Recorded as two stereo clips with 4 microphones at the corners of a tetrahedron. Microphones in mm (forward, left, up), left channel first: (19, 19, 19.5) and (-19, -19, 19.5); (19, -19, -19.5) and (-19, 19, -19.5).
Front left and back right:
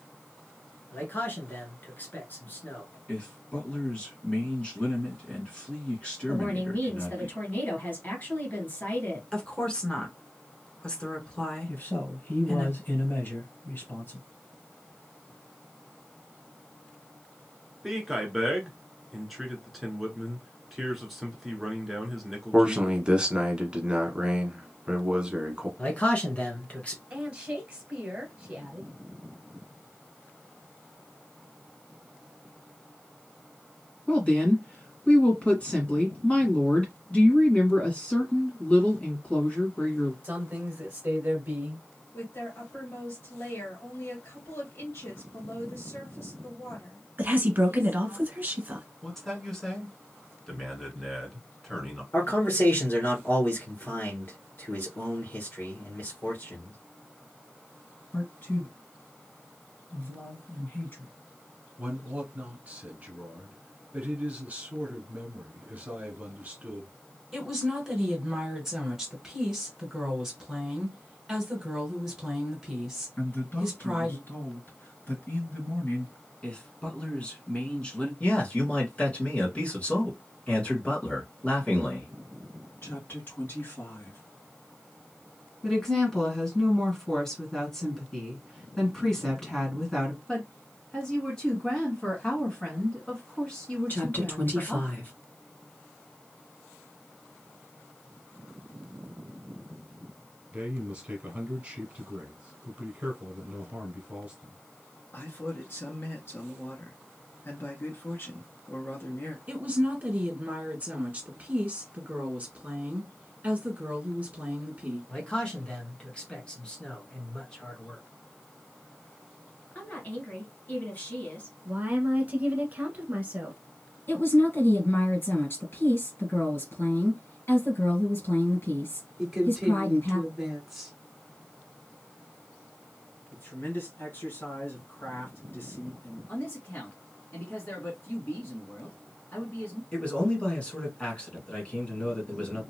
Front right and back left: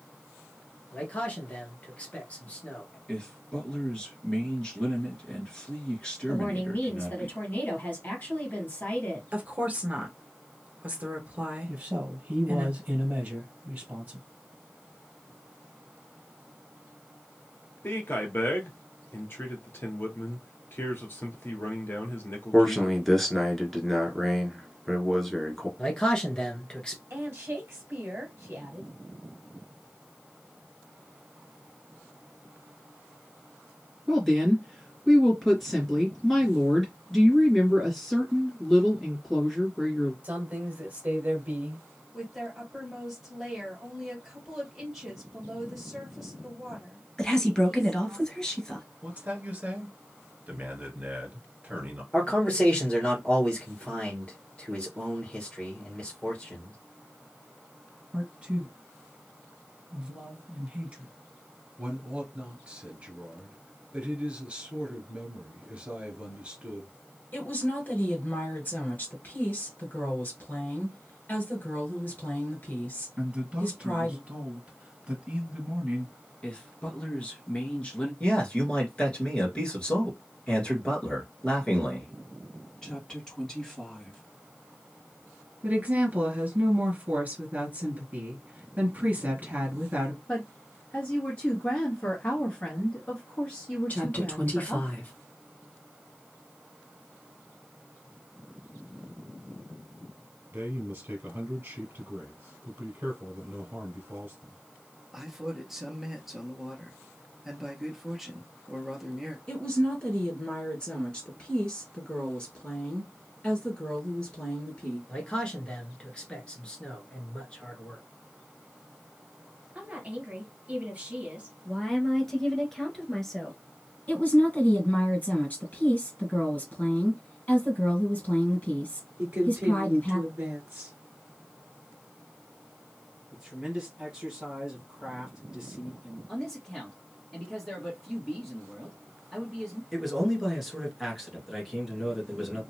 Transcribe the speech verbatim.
But I cautioned them to expect some snow. If Butler's mange, liniment, and flea exterminator... The warning means that a tornado has actually been sighted. Of course not, was the reply. If so, he and was, a... in a measure, responsible. Speak, I beg, entreated the Tin Woodman, tears of sympathy running down his nickel. Fortunately, cheek. This night it did not rain, but it was very cold. But I cautioned them to expect... And Shakespeare, she added. Well then, we will put simply, my lord, do you remember a certain little enclosure where your... Some things that stay there be... With their uppermost layer only a couple of inches below the surface of the water. But has he broken it off with her, she thought? What's that you say? Demanded Ned, turning up. Our conversations are not always confined to his own history and misfortune. Part two of love and hatred. One ought not, said Gerard, that it is a sort of memory, as I have understood. It was not that he admired so much the piece the girl was playing, as the girl who was playing the piece. And the doctor His pride... was told that in the morning... If Butler's mange... Lin yes, you might fetch me a piece of soap, answered Butler, laughingly. Chapter twenty-five. But example has no more force without sympathy than precept had without... But as you were too grand for our friend, of course you were Chapter too grand twenty-five. For Day you must take a hundred sheep to graze, but be careful that no harm befalls them. I forded some minutes on the water, and by good fortune, or rather near. It was not that he admired so much the piece the girl was playing, as the girl who was playing the piece. I cautioned them to expect some snow and much hard work. I'm not angry, even if she is. Why am I to give an account of myself? It was not that he admired so much the piece the girl was playing, as the girl who was playing the piece. He continued to advance. Tremendous exercise of craft, deceit, and... On this account, and because there are but few bees in the world, I would be as... It was only by a sort of accident that I came to know that there was another...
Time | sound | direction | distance
0.9 | a man speaking | 15° left | 1.6 m
3.1 | a man speaking | 10° left | 1.8 m
6.3 | a woman speaking | 5° left | 2 m
9.3 | a woman speaking | 100° left | 1.5 m
11.7 | a man speaking | 75° left | 2 m
17.8 | a man speaking | 45° right | 1.4 m
22.5 | a man speaking | 125° right | 1.0 m
25.8 | a man speaking | 20° left | 1.2 m
27.1 | a woman speaking | 170° left | 1.5 m
34.1 | a woman speaking | 40° left | 1.8 m
40.2 | a man speaking | 175° left | 1.4 m
42.1 | a woman speaking | 50° left | 2 m
47.2 | a woman speaking | 115° right | 1.3 m
49.0 | a man speaking | 115° left | 1.6 m
52.1 | a man speaking | 20° left | 2 m
58.1 | a man speaking | 75° left | 2.5 m
61.8 | a man speaking | 170° right | 1.5 m
67.3 | a woman speaking | 55° right | 2.0 m
73.2 | a man speaking | 75° left | 2.5 m
76.4 | a man speaking | straight ahead | 1.1 m
78.2 | a man speaking | 10° left | 1.9 m
82.8 | a woman speaking | 35° left | 2.5 m
85.6 | a woman speaking | 115° left | 1.9 m
90.3 | a woman speaking | 5° right | 1.4 m
93.9 | a woman speaking | 10° left | 2 m
100.5 | a man speaking | 165° left | 1.6 m
105.1 | a man speaking | 55° left | 1.5 m
109.5 | a woman speaking | 95° right | 1.9 m
115.1 | a man speaking | 5° left | 1.4 m
119.8 | a woman speaking | 80° left | 2 m
121.7 | a woman speaking | 120° right | 1.2 m
124.1 | a woman speaking | 15° left | 2.5 m
129.2 | a woman speaking | 140° left | 1.3 m
133.3 | a man speaking | 65° left | 2.5 m
136.3 | a man speaking | 30° left | 2.0 m
139.9 | a man speaking | 50° left | 1.4 m